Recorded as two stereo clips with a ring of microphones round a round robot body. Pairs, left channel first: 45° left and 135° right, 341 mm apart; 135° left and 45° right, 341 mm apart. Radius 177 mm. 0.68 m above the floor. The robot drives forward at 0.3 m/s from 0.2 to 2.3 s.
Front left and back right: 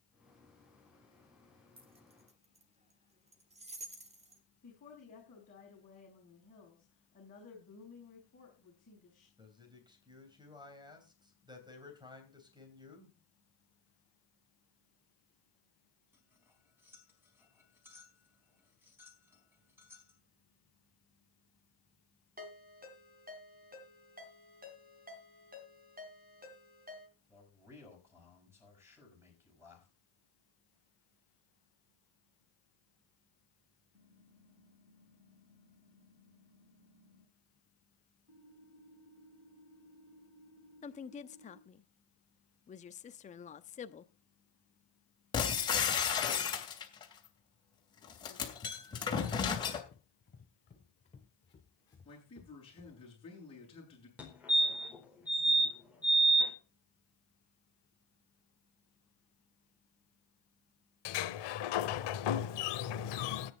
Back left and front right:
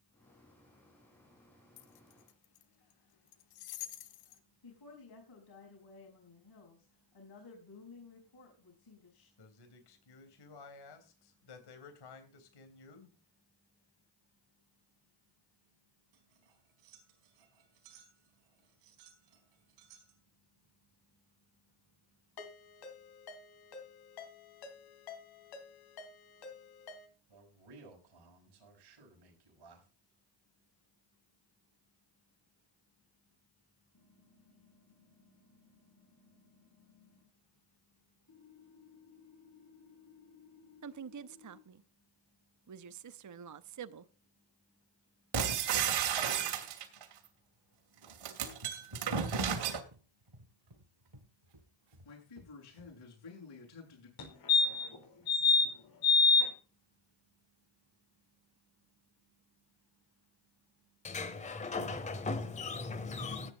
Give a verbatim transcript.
Before the echo died away among the hills, another booming report would seem to sh- Does it excuse you, I asks, that they were trying to skin you? The real clowns are sure to make you laugh. Something did stop me. It was your sister-in-law, Sybil. My feverish hand has vainly attempted to...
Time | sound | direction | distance
1.8 | keys jangling | 150° left | 1.3 m
4.6 | a woman speaking | 110° left | 5 m
9.4 | a man speaking | 145° left | 3 m
16.1 | cutlery clinking | 50° right | 4 m
22.4 | a ringtone | 160° left | 2.5 m
27.3 | a man speaking | 50° right | 5.5 m
33.9 | typing on a keyboard | straight behind | 7 m
40.8 | a woman speaking | 20° right | 0.9 m
45.3 | breaking glass | 35° right | 2.5 m
49.9 | running footsteps | 15° right | 3 m
52.0 | a man speaking | 120° left | 8.5 m
54.2 | a fire alarm | 140° left | 4 m
61.0 | a sliding door | 65° left | 1.0 m